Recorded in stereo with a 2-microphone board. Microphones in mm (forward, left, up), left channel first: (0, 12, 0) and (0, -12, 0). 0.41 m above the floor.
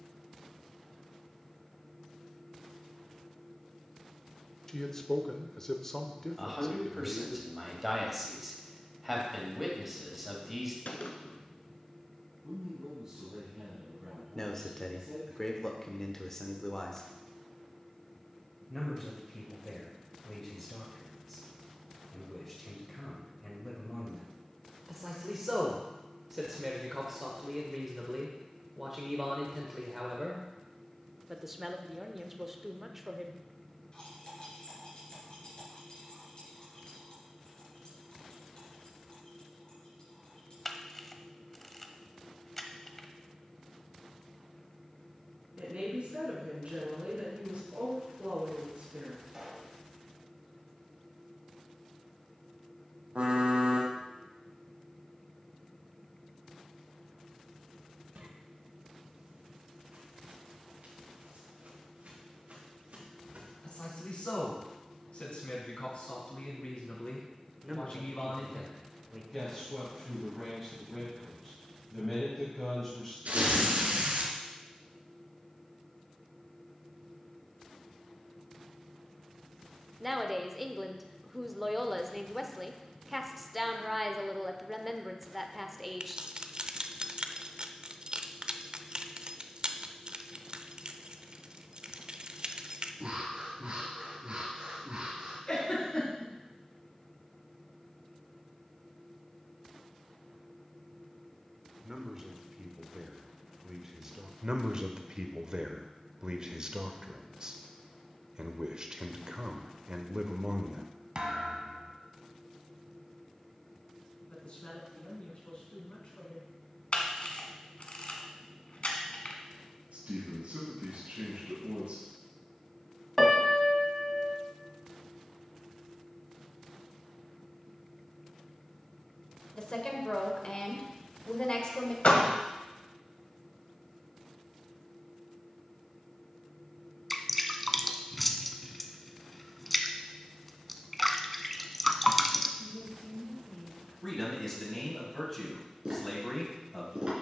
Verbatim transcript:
She had spoken as if some A difference had hundred been made percent in my diocese have been witnesses of these. No, said Teddy, a grave look coming into his sunny blue eyes. Numbers of the people there, Legion's doctrines, and wished him to come and live among them. Precisely so, said Smerdyakov softly and reasonably, watching Ivan intently, however. But the smell of the onions was too much for him. It may be said of him generally that he was overflowing with spirit. Precisely so, said Smerdyakov softly and reasonably, watching Ivan intently. Death swept through the ranks of the redcoats. The men at the guns were still. Nowadays, England, whose Loyola is named Wesley, casts down her eyes a little at the remembrance of that past age. Numbers of the people there believed his doc- Numbers of the people there believed his doctrines, and wished him to come and live among them. But the smell of the onions was too much for him. Stephen's sympathies changed at once. The second broke, and, with an exclamation, freedom is the name of virtue, slavery of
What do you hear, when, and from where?
4.7 s a man speaking: 20° left (ahead or behind), 0.9 m
6.4 s a man speaking: 5° right (ahead or behind), 2.5 m
10.8 s a gunshot: 75° left (ahead or behind), 1.3 m
12.4 s a man speaking: 15° right (ahead or behind), 2.5 m
14.3 s a man speaking: 20° left (ahead or behind), 0.9 m
18.7 s a man speaking: 20° left (ahead or behind), 2 m
24.9 s a man speaking: 10° right (ahead or behind), 1.2 m
31.3 s a woman speaking: 10° right (ahead or behind), 0.9 m
33.9 s cutlery clinking: 40° left (ahead or behind), 3.5 m
40.6 s a camera shutter: 10° left (ahead or behind), 0.8 m
45.6 s a woman speaking: 55° right (ahead or behind), 4 m
49.3 s a pop: 15° right (ahead or behind), 1.9 m
53.1 s typing on a keyboard: 55° right (ahead or behind), 2.5 m
58.1 s footsteps: 80° right, 2.5 m; by 63.5 s 55° right (ahead or behind), 5.5 m
63.6 s a man speaking: 60° left (ahead or behind), 3.5 m
67.6 s a man speaking: 10° right (ahead or behind), 1.4 m
69.3 s a man speaking: centre (ahead or behind), 3 m
73.2 s tearing paper: 80° right, 3 m
80.0 s a woman speaking: centre (ahead or behind), 0.9 m
86.0 s keys jangling: 40° right (ahead or behind), 0.6 m
93.0 s breathing: 40° right (ahead or behind), 2.5 m
95.5 s a giggle: 45° left (ahead or behind), 3.5 m
101.8 s a man speaking: 20° right (ahead or behind), 1.0 m
104.4 s a man speaking: 30° right (ahead or behind), 1.1 m
111.2 s a thud: 35° right (ahead or behind), 1.4 m
114.3 s a woman speaking: 55° left (ahead or behind), 4 m
116.9 s a camera shutter: 50° left (ahead or behind), 1.3 m
119.9 s a man speaking: 55° right (ahead or behind), 4.5 m
123.2 s a piano: 10° left (ahead or behind), 1.5 m
129.6 s a woman speaking: 40° left (ahead or behind), 1.8 m
132.0 s a door slam: 60° left (ahead or behind), 1.4 m
137.1 s dripping: 5° left (ahead or behind), 0.7 m
142.6 s a woman speaking: 55° left (ahead or behind), 4.5 m
144.0 s a man speaking: 20° left (ahead or behind), 2 m
145.8 s tapping: 40° right (ahead or behind), 4.5 m